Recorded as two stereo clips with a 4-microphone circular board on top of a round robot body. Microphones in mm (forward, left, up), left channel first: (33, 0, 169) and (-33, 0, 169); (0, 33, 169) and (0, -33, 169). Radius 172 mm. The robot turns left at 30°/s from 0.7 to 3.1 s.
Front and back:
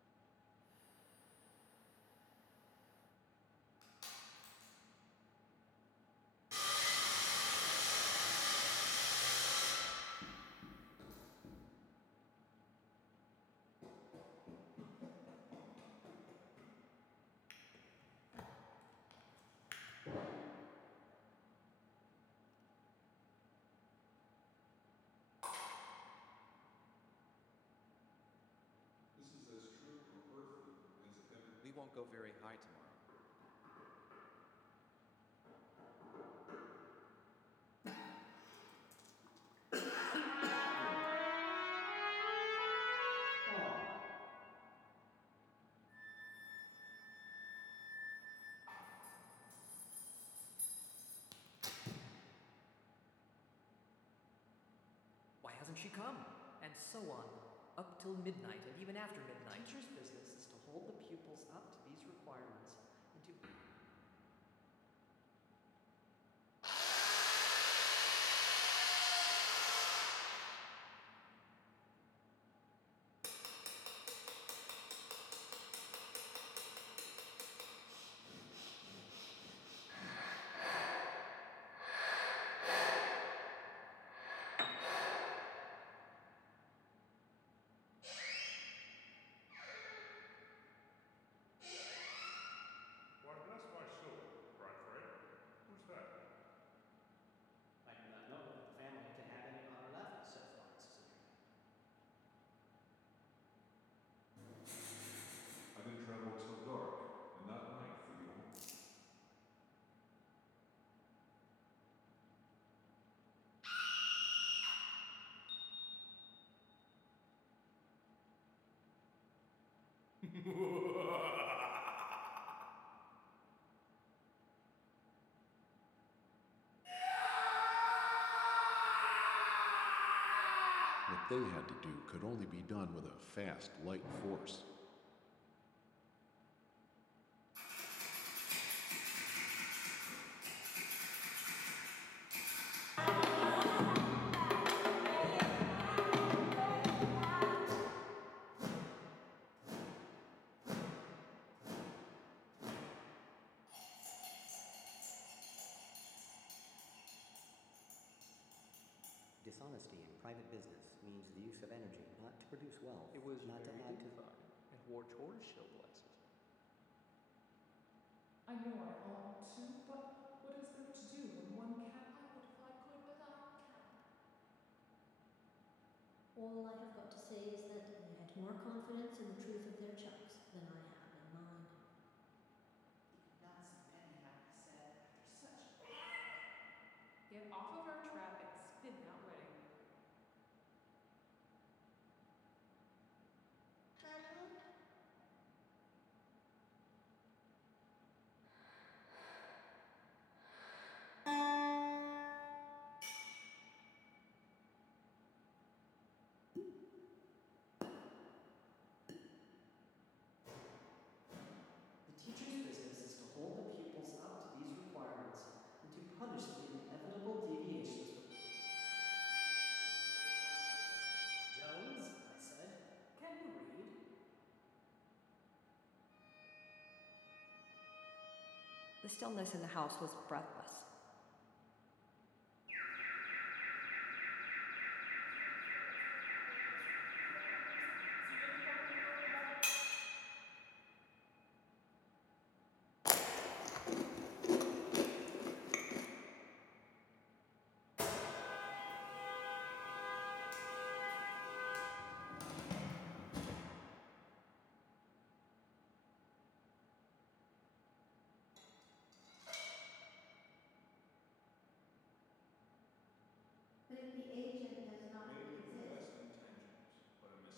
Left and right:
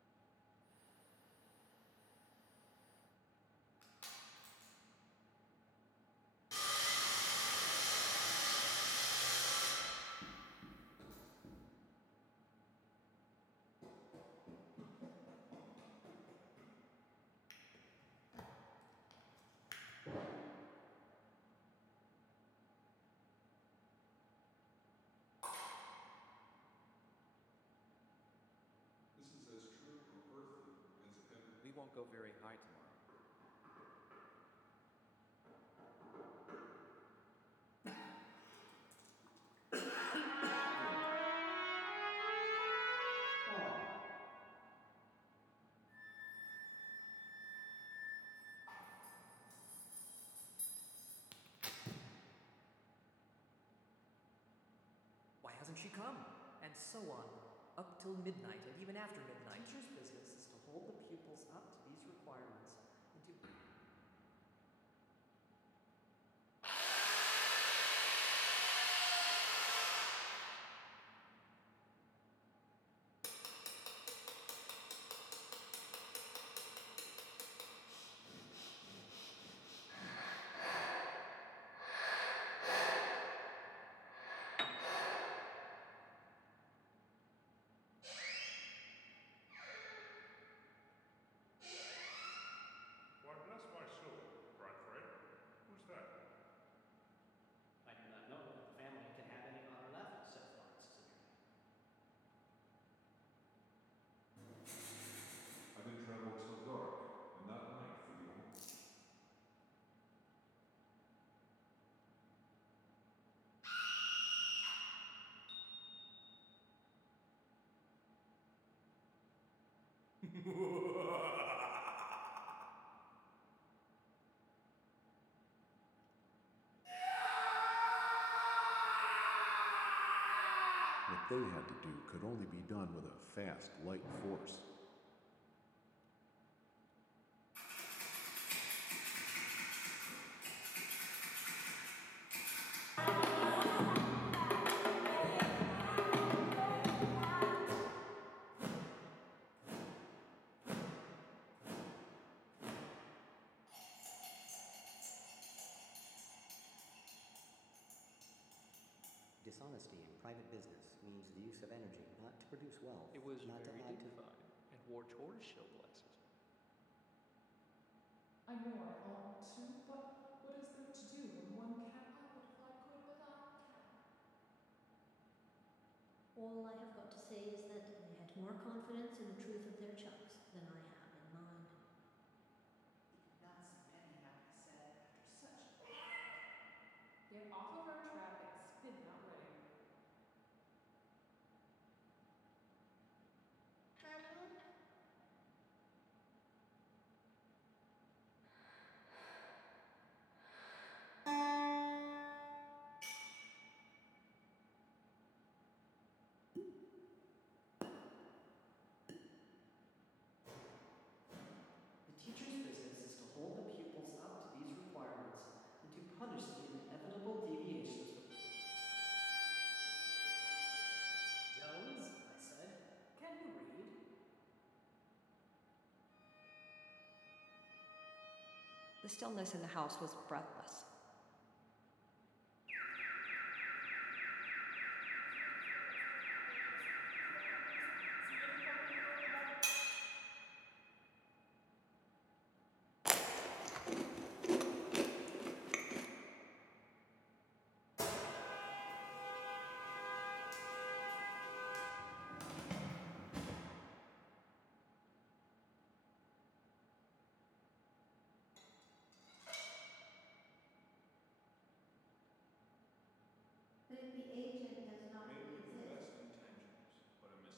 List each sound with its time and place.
3.8 s crushing: 25° left, 0.7 m
6.5 s sawing: 130° left, 0.7 m
9.8 s footsteps: 55° left, 2 m; by 11.6 s 30° left, 3 m
13.8 s running footsteps: 110° left, 0.8 m; by 16.8 s 80° right, 2 m
17.5 s a drawer: 60° left, 0.5 m
20.1 s a thud: 160° right, 0.5 m
25.4 s breaking glass: 100° left, 3 m
29.2 s a man speaking: 175° right, 1.7 m
31.6 s a man speaking: 80° left, 0.6 m
33.1 s knocking: 25° right, 2.5 m
37.8 s a cough: 40° left, 0.8 m
40.2 s a trumpet: 105° right, 2.5 m
43.5 s a man speaking: 5° left, 2 m
45.9 s a flute: 50° left, 0.7 m
48.7 s a zipper: 115° left, 2.5 m
51.3 s tearing paper: 160° right, 0.6 m
55.4 s a man speaking: 50° right, 0.7 m
59.4 s a man speaking: 105° left, 1.0 m
63.4 s an explosion: 105° left, 0.8 m
66.6 s a drill: 25° left, 0.6 m
73.2 s ticking: 130° left, 0.5 m
77.9 s breathing: 135° left, 0.7 m
79.9 s breathing: 110° left, 1.7 m
84.6 s a piano: 165° left, 0.7 m
88.0 s a squeak: 50° right, 2.0 m
93.2 s a man speaking: 10° left, 1.4 m
97.8 s a man speaking: 155° left, 1.6 m
104.4 s writing: 155° left, 0.8 m
105.8 s a man speaking: 110° right, 1.3 m
108.5 s crumpling: 85° left, 0.8 m
113.6 s a scream: 80° left, 1.1 m
115.5 s a chime: 10° left, 1.6 m
120.2 s laughter: 120° right, 0.6 m
126.8 s a scream: 60° left, 2.5 m
131.1 s a man speaking: 80° left, 0.5 m
134.0 s a thud: 95° left, 1.7 m
137.6 s scissors: 155° left, 1.7 m
143.0 s singing: 120° left, 0.8 m
147.7 s a whoosh: 150° right, 0.8 m
153.7 s cutlery clinking: 5° left, 1.9 m
159.4 s a man speaking: 130° right, 0.5 m
163.1 s a man speaking: 5° left, 0.6 m
168.5 s a woman speaking: 120° left, 1.1 m
172.1 s a woman speaking: 95° right, 1.9 m
176.4 s a woman speaking: 10° left, 0.8 m
183.1 s a woman speaking: 140° left, 2 m
185.8 s a cat meowing: 110° right, 1.3 m
187.3 s a woman speaking: 95° right, 1.4 m
194.0 s a child speaking: 20° left, 0.7 m
198.4 s breathing: 165° left, 1.3 m
201.3 s a guitar: 125° right, 2 m
203.0 s breaking glass: 15° left, 1.6 m
206.6 s a pop: 140° right, 0.6 m
210.4 s a whoosh: 40° right, 2 m
212.1 s a man speaking: 155° left, 1.9 m
218.3 s a violin: 10° left, 1.3 m
221.5 s a man speaking: 135° right, 0.8 m
226.1 s a violin: 35° left, 0.5 m
229.0 s a woman speaking: 30° right, 0.6 m
232.7 s an alarm: straight behind, 1.4 m
239.6 s breaking glass: 110° right, 0.9 m
243.1 s chewing: 5° right, 0.6 m
248.0 s an alarm: 65° left, 1.7 m
252.0 s a cupboard door: 10° right, 1.0 m
258.6 s dishes clattering: 150° left, 1.0 m
263.9 s a woman speaking: 40° right, 2 m
265.2 s a man speaking: 10° right, 1.5 m